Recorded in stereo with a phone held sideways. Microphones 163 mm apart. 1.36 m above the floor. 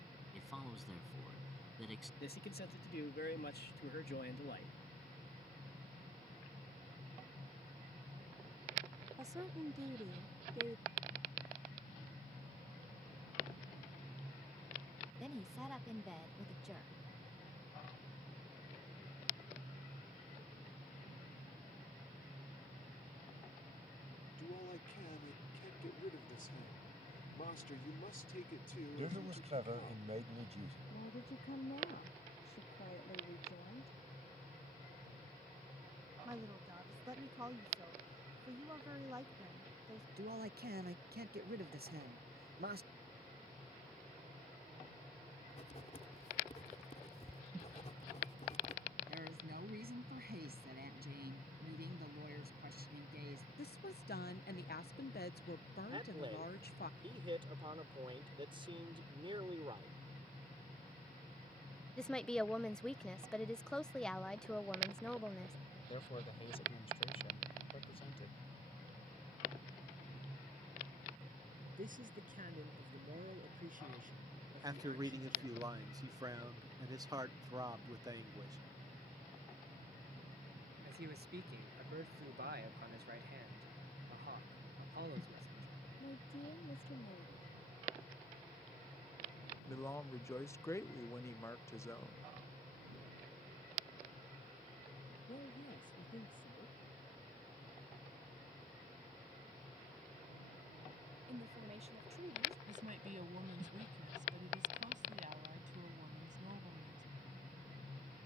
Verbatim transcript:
It follows, therefore, that ex- this he consented to do very much to her joy and delight. A certain duty gave... Then he sat up in bed with a jerk. Do all I can. I can't get rid of this hand. Master, you must take it too. Durga was clever in maidenly duty. Why did you come now? She quietly rejoined. My little doves, let me call you so, for you are very like them. Those... Do all I can. I can't get rid of this hand. Master... There is no reason for haste, said Aunt Jane, meeting the lawyer's questioning gaze. This was done, and the aspen beds were burnt At in length, a large fire. He hit upon a point that seemed nearly right. This might be a woman's weakness, but it is closely allied to a woman's nobleness. Therefore, the haze administration represented. This is the canon of the moral appreciation. After reading a few lines, he frowned, and his heart throbbed with anguish. As he was speaking, a bird flew by upon his right hand, a hawk, Apollo's messenger. My dear Mister Moody. Milan rejoiced greatly when he marked his own. Well, yes, I think so. In the formation of treaties, this might be a woman's weakness, but it is closely allied to a woman's nobleness.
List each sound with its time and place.
0.3 s a man speaking: centre (ahead or behind)
2.2 s a man speaking: 75° left (ahead or behind)
9.2 s a woman speaking: 20° right (ahead or behind)
15.2 s a woman speaking: centre (ahead or behind)
24.4 s a man speaking: 60° left (ahead or behind)
29.0 s a man speaking: 40° right (ahead or behind)
30.9 s a woman speaking: 80° left
36.2 s a woman speaking: 20° right (ahead or behind)
40.2 s a man speaking: 70° right (ahead or behind)
45.5 s writing: 40° left (ahead or behind)
49.1 s a woman speaking: 70° right (ahead or behind)
53.6 s a woman speaking: 75° left (ahead or behind)
55.9 s a man speaking: 30° right (ahead or behind)
62.0 s a woman speaking: 5° left (ahead or behind)
65.9 s a man speaking: 35° left (ahead or behind)
71.8 s a man speaking: 55° right (ahead or behind)
74.6 s a man speaking: 25° right (ahead or behind)
80.8 s a man speaking: 80° right
86.0 s a woman speaking: 60° left (ahead or behind)
89.7 s a man speaking: 15° left (ahead or behind)
95.3 s a woman speaking: 55° left (ahead or behind)
101.3 s a woman speaking: 40° right (ahead or behind)
102.7 s a woman speaking: 50° right (ahead or behind)